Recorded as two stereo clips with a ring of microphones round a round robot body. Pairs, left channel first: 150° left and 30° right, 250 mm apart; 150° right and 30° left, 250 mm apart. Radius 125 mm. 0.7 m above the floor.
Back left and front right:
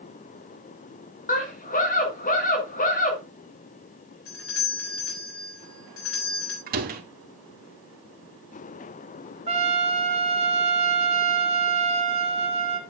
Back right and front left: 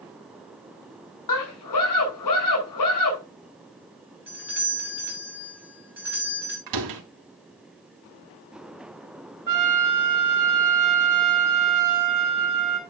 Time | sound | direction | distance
1.3 | a scream | 150° right | 7.5 m
4.3 | a doorbell | 110° left | 6.5 m
6.7 | a door slam | 25° left | 3.5 m
9.5 | a trumpet | 35° left | 3.5 m